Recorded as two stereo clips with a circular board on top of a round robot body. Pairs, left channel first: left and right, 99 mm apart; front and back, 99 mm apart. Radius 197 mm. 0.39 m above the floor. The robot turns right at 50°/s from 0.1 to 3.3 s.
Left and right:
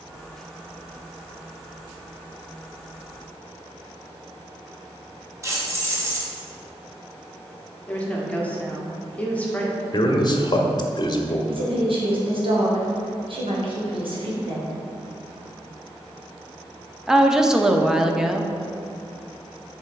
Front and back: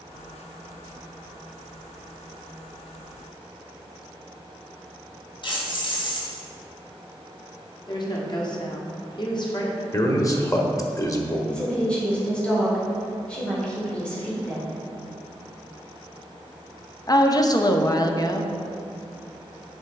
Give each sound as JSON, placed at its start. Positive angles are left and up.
{"t": 5.4, "sound": "keys jangling", "azimuth_deg": -30, "distance_m": 2.0}
{"t": 7.9, "sound": "a woman speaking", "azimuth_deg": 15, "distance_m": 1.9}
{"t": 9.9, "sound": "a man speaking", "azimuth_deg": 50, "distance_m": 1.3}
{"t": 11.5, "sound": "a woman speaking", "azimuth_deg": -80, "distance_m": 2.5}
{"t": 17.1, "sound": "a woman speaking", "azimuth_deg": -10, "distance_m": 1.0}